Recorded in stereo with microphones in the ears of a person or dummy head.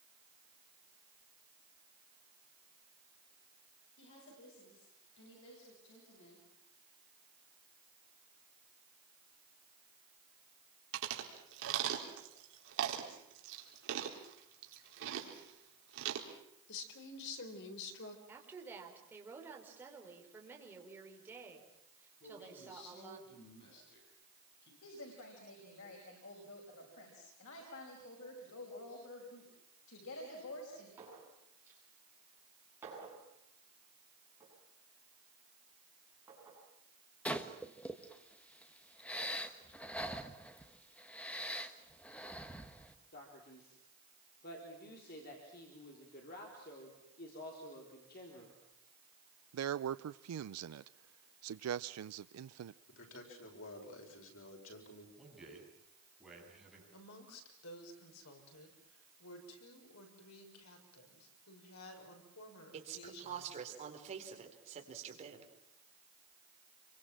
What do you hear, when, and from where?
4.0 s a woman speaking: 75° left (ahead or behind), 7 m; by 6.4 s 65° left (ahead or behind), 9.5 m
10.9 s chewing: 65° right (ahead or behind), 4 m
16.7 s a woman speaking: 65° left (ahead or behind), 4 m
18.3 s a woman speaking: 10° right (ahead or behind), 4.5 m
22.2 s a man speaking: 65° left (ahead or behind), 9.5 m
24.8 s a woman speaking: 75° left (ahead or behind), 5.5 m
31.0 s a clink: 15° right (ahead or behind), 9.5 m
37.2 s breathing: 10° left (ahead or behind), 1.5 m
43.1 s a man speaking: 55° left (ahead or behind), 4 m
49.5 s a man speaking: 80° right, 0.5 m
52.9 s a man speaking: 70° left (ahead or behind), 5 m
55.2 s a man speaking: centre (ahead or behind), 9 m
56.9 s a woman speaking: 85° left, 6 m
62.7 s a woman speaking: 35° right (ahead or behind), 4 m